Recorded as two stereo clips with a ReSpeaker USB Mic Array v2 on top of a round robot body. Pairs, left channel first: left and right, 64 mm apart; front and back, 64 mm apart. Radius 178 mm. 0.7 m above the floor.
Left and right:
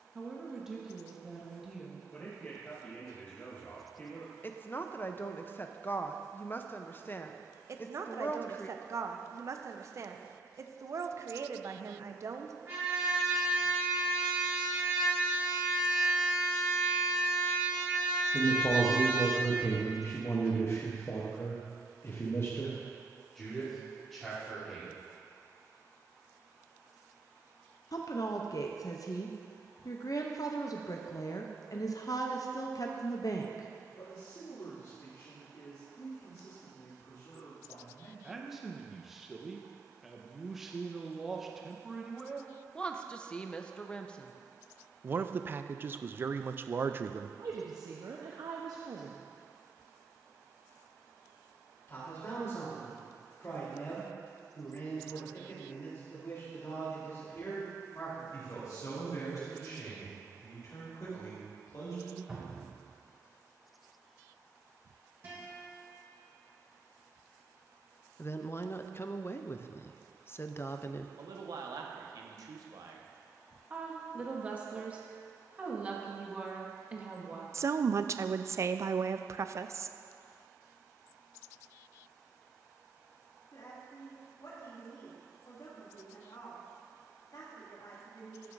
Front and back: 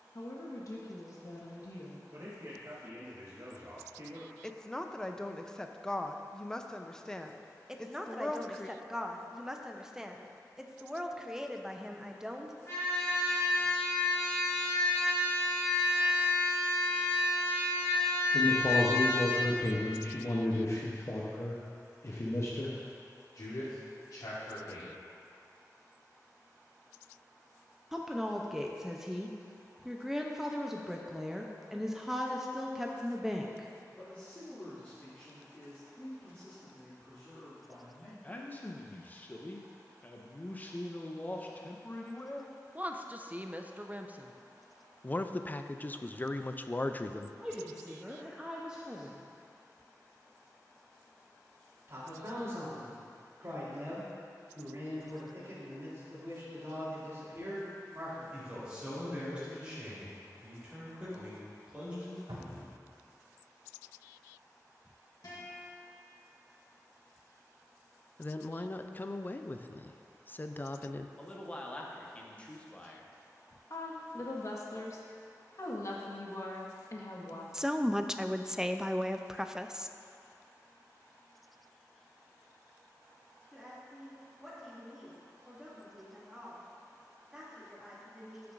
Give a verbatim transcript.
However ridiculous that idea, It's not that I don't accept God. You must understand. It's, it's not that I don't cre- accept God. You must understand. It's the world created by Him. I don't. In the closet of her game, she wondered if he thought of her, if he missed her. Hump and Aldgate, says he. Your grandfather was a bricklayer, and his hod is still kept in the bank. But a similar distinction is inconsistently preserved by many. Addison, you silly. Have you seen a lost temper anywhere? Wants to see Mister Remsen. One of the packages was very much larger than... I didn't see her, and I was present. Top has found something, cried Neb, who ran toward a thicket in the midst of which the dog had disappeared. Parker. He felt so embarrassed and ashamed that he turned quickly, closed his mouth. Then why not come away with me? Said Dobbin. A little while after came Truthbriar. Ah, little bustlers, how lucky you are, and how wise. So much I would say by way of preface. To ask me, what do you mean? Well, don't you think at all? That's what your eyes have been meaning.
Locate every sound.
0.1 s a woman speaking: 5° right, 1.4 m
2.1 s a man speaking: 150° left, 1.4 m
4.4 s a woman speaking: 75° left, 0.7 m
7.7 s a woman speaking: 100° right, 0.8 m
12.7 s a trumpet: 40° right, 3 m
18.3 s a man speaking: 45° left, 0.9 m
23.4 s a man speaking: 5° left, 2.5 m
27.9 s a woman speaking: 95° left, 0.7 m
33.9 s a man speaking: 65° left, 2.5 m
38.2 s a man speaking: 10° right, 0.9 m
42.8 s a woman speaking: 150° left, 0.8 m
45.0 s a man speaking: 50° right, 0.6 m
47.4 s a woman speaking: 105° right, 0.8 m
51.9 s a man speaking: 135° left, 3 m
58.3 s a man speaking: 110° left, 3.5 m
62.3 s a cupboard door: 170° right, 1.8 m
65.2 s a guitar: 30° right, 2 m
68.2 s a woman speaking: 50° left, 0.5 m
71.2 s a man speaking: 70° right, 1.1 m
73.7 s a woman speaking: 25° right, 1.5 m
77.5 s a woman speaking: 100° right, 0.5 m
83.5 s a woman speaking: 105° left, 2.5 m